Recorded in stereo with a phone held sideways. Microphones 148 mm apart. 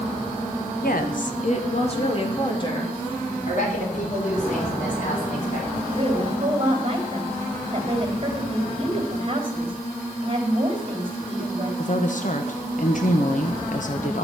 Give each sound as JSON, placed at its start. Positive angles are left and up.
{"t": 0.8, "sound": "a woman speaking", "side_deg": 80, "distance_m": 1.3}
{"t": 3.5, "sound": "a woman speaking", "side_deg": 55, "distance_m": 6.0}
{"t": 5.8, "sound": "a woman speaking", "side_deg": -35, "distance_m": 3.5}
{"t": 11.8, "sound": "a woman speaking", "side_deg": 60, "distance_m": 1.0}